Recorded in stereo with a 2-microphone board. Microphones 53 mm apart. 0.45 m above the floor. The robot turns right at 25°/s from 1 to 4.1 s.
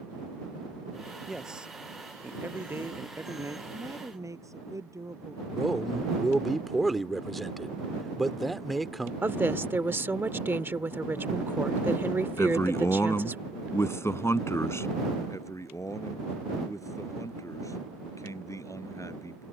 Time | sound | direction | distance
1.3 | a man speaking | 170° right | ?
3.7 | a woman speaking | 75° right (ahead or behind) | ?
5.5 | a man speaking | centre (ahead or behind) | ?
9.2 | a woman speaking | 45° right (ahead or behind) | ?
12.4 | a man speaking | 55° left (ahead or behind) | ?
15.3 | a man speaking | 80° left | ?